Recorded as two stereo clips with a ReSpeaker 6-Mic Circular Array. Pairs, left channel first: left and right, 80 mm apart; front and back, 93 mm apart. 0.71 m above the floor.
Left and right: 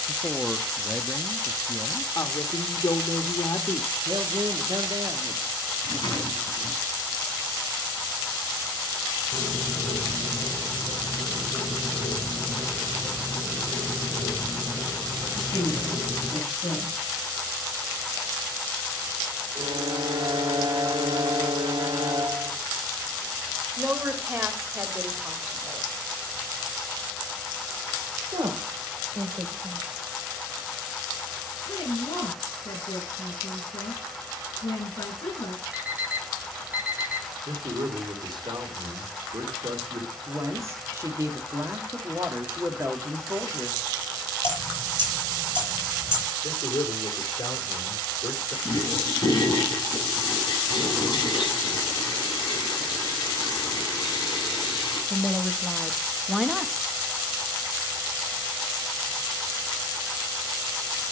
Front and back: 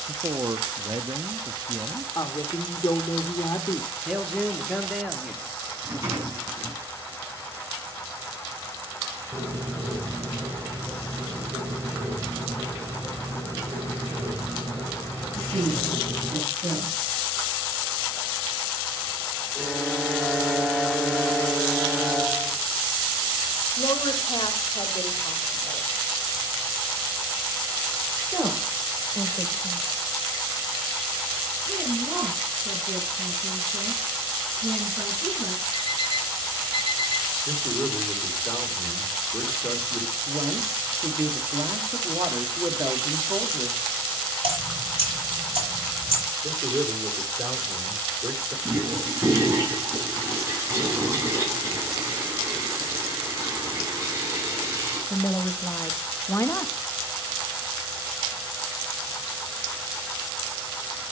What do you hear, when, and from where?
0.1 s a man speaking: 170° left, 0.6 m
2.1 s a woman speaking: 45° left, 0.8 m
4.0 s a man speaking: 95° right, 1.7 m
5.8 s a rattle: 125° left, 7 m
9.3 s a bird: 125° left, 3.5 m
15.3 s a woman speaking: 150° left, 8 m
19.6 s a violin: 90° right, 1.1 m
23.8 s a woman speaking: 35° right, 2 m
28.3 s a woman speaking: 90° right, 2.5 m
31.6 s a woman speaking: 125° left, 8 m
35.7 s an alarm clock: 160° right, 1.9 m
37.5 s a man speaking: 75° right, 2.5 m
40.3 s a woman speaking: 140° right, 1.8 m
44.4 s dripping: 150° left, 9 m
46.4 s a man speaking: 125° left, 2.5 m
48.6 s a toilet flushing: 125° left, 7 m
55.1 s a woman speaking: 5° right, 0.7 m